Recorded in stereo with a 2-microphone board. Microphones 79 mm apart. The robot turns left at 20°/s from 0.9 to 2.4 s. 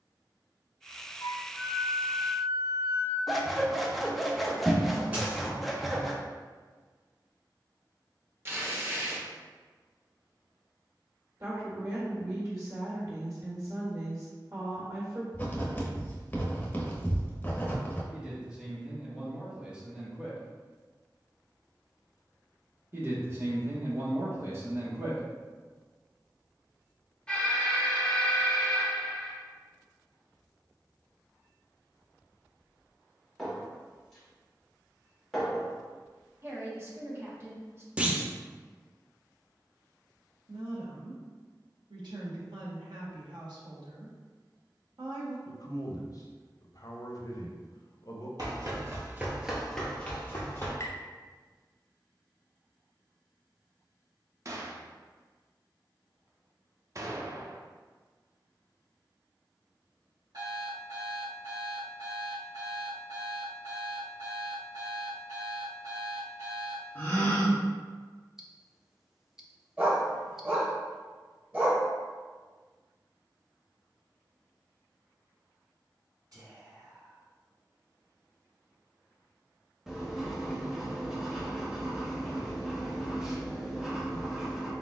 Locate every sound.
1.2 s a flute: 45° left (ahead or behind), 0.6 m; by 3.2 s 70° left (ahead or behind), 0.6 m
3.3 s scissors: centre (ahead or behind), 0.5 m
5.1 s a dropped coin: 20° right (ahead or behind), 2.0 m
8.4 s tearing paper: 35° right (ahead or behind), 1.0 m
11.4 s a woman speaking: 45° right (ahead or behind), 1.9 m
15.3 s writing: 25° left (ahead or behind), 0.8 m
18.1 s a man speaking: 10° right (ahead or behind), 1.4 m
22.9 s a man speaking: 30° right (ahead or behind), 1.3 m
27.3 s an alarm: 15° left (ahead or behind), 1.1 m
33.4 s a clink: 5° left (ahead or behind), 1.6 m
36.4 s a woman speaking: 30° right (ahead or behind), 1.1 m
38.0 s a clunk: 15° right (ahead or behind), 0.5 m
40.5 s a woman speaking: 70° right (ahead or behind), 1.4 m
45.5 s a man speaking: 50° left (ahead or behind), 0.7 m
48.4 s running footsteps: 55° right (ahead or behind), 1.5 m; by 50.7 s 35° left (ahead or behind), 2.0 m
50.8 s tapping: 40° left (ahead or behind), 0.7 m
54.5 s a gunshot: 45° right (ahead or behind), 0.6 m
60.3 s an alarm clock: 55° right (ahead or behind), 1.7 m
67.0 s a gasp: 25° left (ahead or behind), 1.1 m
68.4 s ticking: 10° right (ahead or behind), 0.5 m
69.8 s a dog barking: 30° right (ahead or behind), 1.2 m
76.3 s whispering: 55° right (ahead or behind), 2.0 m
79.9 s writing: 5° right (ahead or behind), 1.0 m